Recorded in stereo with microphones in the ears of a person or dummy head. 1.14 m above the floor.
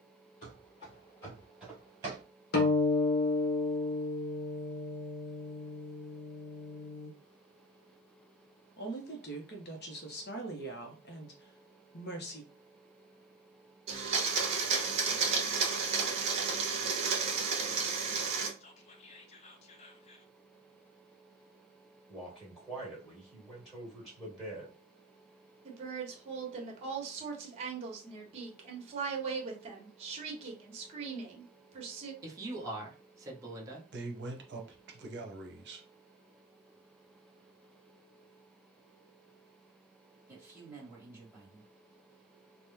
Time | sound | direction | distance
0.4 | running footsteps | 35° left (ahead or behind) | 1.5 m
2.5 | a guitar | 55° left (ahead or behind) | 1.0 m
8.8 | a woman speaking | 45° left (ahead or behind) | 0.8 m
13.9 | a blender | 40° right (ahead or behind) | 1.2 m
18.6 | whispering | 30° left (ahead or behind) | 0.5 m
22.1 | a man speaking | centre (ahead or behind) | 1.7 m
25.6 | a woman speaking | 40° right (ahead or behind) | 1.4 m
32.2 | a man speaking | 20° right (ahead or behind) | 1.2 m
33.9 | a man speaking | 55° right (ahead or behind) | 0.9 m
40.3 | a man speaking | 15° right (ahead or behind) | 1.6 m